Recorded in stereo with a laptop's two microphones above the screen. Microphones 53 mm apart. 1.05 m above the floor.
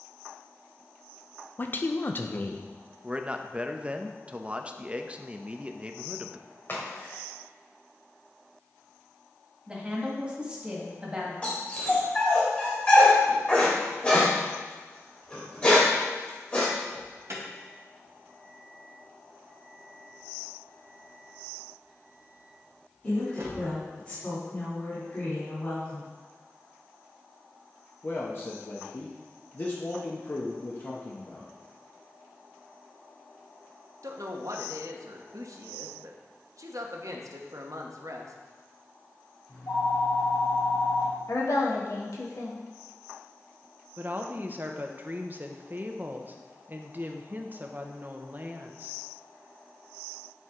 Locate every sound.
1.6 s a man speaking: 35° left (ahead or behind), 0.6 m
3.0 s a man speaking: 20° right (ahead or behind), 0.6 m
6.7 s a crack: 40° left (ahead or behind), 1.7 m
9.7 s a woman speaking: 20° right (ahead or behind), 1.4 m
11.4 s a dog barking: 25° left (ahead or behind), 1.7 m
16.9 s an alarm: 55° right (ahead or behind), 1.9 m
23.0 s a woman speaking: 30° left (ahead or behind), 3 m
28.0 s a man speaking: 40° left (ahead or behind), 0.7 m
34.0 s a woman speaking: 80° right, 1.0 m
39.5 s a phone ringing: 85° left, 3 m
41.3 s a woman speaking: 65° left (ahead or behind), 1.6 m
44.0 s a woman speaking: 35° right (ahead or behind), 0.6 m